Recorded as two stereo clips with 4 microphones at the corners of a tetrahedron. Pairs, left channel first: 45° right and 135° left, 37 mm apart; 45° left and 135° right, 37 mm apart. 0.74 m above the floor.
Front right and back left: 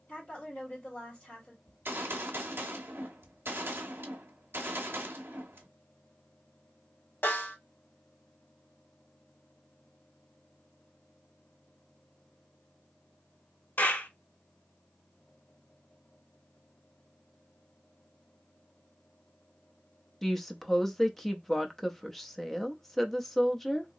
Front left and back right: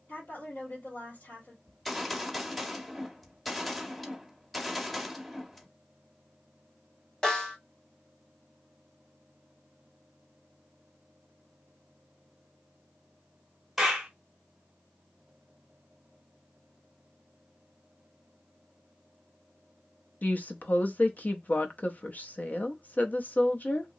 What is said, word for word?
Tad Butler noted the last half of "Do you suppose they keep vodka for sale?" said the soldier.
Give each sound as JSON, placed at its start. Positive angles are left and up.
{"t": 0.1, "sound": "a woman speaking", "azimuth_deg": 10, "distance_m": 2.5}
{"t": 1.7, "sound": "a gunshot", "azimuth_deg": 130, "distance_m": 0.6}
{"t": 7.2, "sound": "a snare drum", "azimuth_deg": -30, "distance_m": 0.9}
{"t": 13.8, "sound": "a clap", "azimuth_deg": -55, "distance_m": 1.3}
{"t": 20.2, "sound": "a woman speaking", "azimuth_deg": 35, "distance_m": 0.6}